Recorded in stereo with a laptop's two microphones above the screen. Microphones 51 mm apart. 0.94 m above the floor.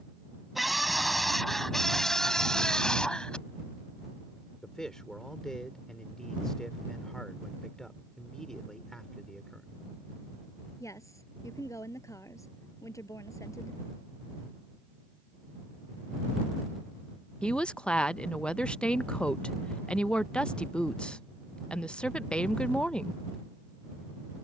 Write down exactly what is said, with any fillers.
The fish were all dead and indeed stiff and hard when picked up immediately after the occurrence. Yes, you can go in the cars, Winterbourne assented. He was clad in a weather-stained coat, and he wore dusty boots, and the servant bade him good morning.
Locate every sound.
0.6 s a scream: centre (ahead or behind); by 3.4 s 20° left (ahead or behind)
4.6 s a man speaking: 10° left (ahead or behind)
10.8 s a woman speaking: 85° left
17.4 s a woman speaking: 20° left (ahead or behind)